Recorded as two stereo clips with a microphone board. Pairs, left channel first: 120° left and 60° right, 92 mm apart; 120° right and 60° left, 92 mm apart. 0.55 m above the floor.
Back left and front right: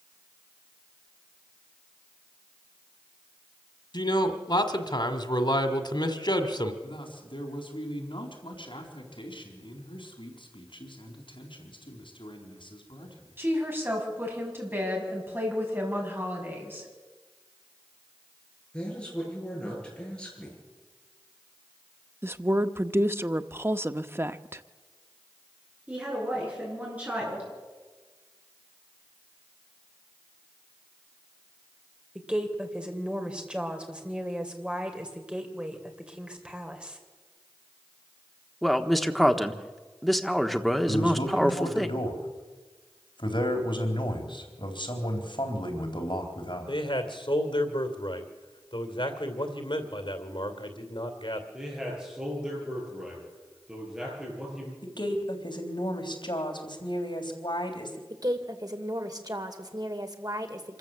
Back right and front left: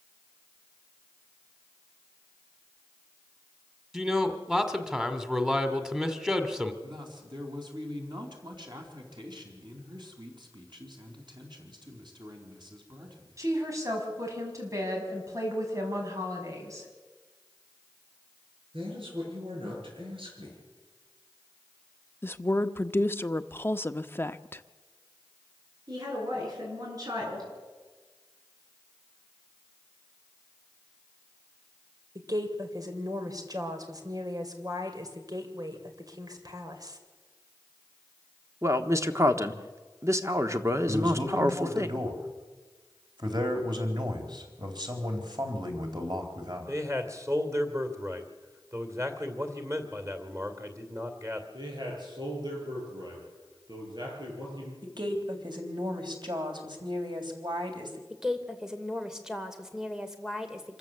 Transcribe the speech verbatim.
You know, lots of times we're liable to misjudge some. Thus, there was really not much affectation in her sweet speeches and attentions to Mister and Missus Barton. She herself put him to bed and played with him on holidays. That is what you are not to ask me. This word produced a repulsive effect. He had a wife and one child. The gape of his enormous jaws was nearly as wide as the gateway of the king's palace. Well, Mister Carleton, this algebra is a most powerful thing. For there was a noise of someone fumbling with the lock without. They had sold their birthright, though exactly what he meant by that remark I did not gather. They had sold their birthright, though exactly what he... The gape of his enormous jaws was nearly as wide as the... The gape of his enormous jaws was nearly as wide as the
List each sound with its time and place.
3.9 s a man speaking: 140° left, 1.8 m
6.8 s a man speaking: 95° left, 4 m
13.4 s a woman speaking: 5° left, 5 m
18.7 s a man speaking: 40° left, 8.5 m
22.2 s a woman speaking: 85° right, 0.7 m
25.9 s a woman speaking: 15° left, 9.5 m
32.1 s a woman speaking: 15° left, 2.5 m
38.6 s a man speaking: 30° left, 1.3 m
40.9 s a man speaking: 95° left, 3.5 m
46.7 s a man speaking: 115° left, 2.5 m
51.5 s a man speaking: 20° left, 9.5 m
54.8 s a woman speaking: 95° left, 3.5 m
58.1 s a woman speaking: 25° right, 2.5 m